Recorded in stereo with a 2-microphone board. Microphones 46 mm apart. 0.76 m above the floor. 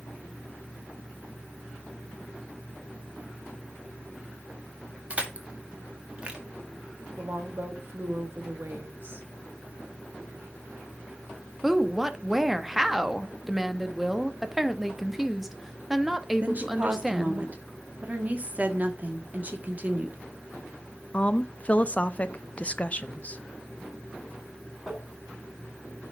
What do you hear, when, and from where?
5.1 s crushing: 25° right (ahead or behind), 1.6 m
7.2 s a woman speaking: 50° right (ahead or behind), 1.2 m
11.6 s a woman speaking: 5° right (ahead or behind), 0.9 m
16.4 s a woman speaking: 35° right (ahead or behind), 1.5 m
21.1 s a woman speaking: 30° left (ahead or behind), 0.6 m
24.9 s crumpling: centre (ahead or behind), 3.5 m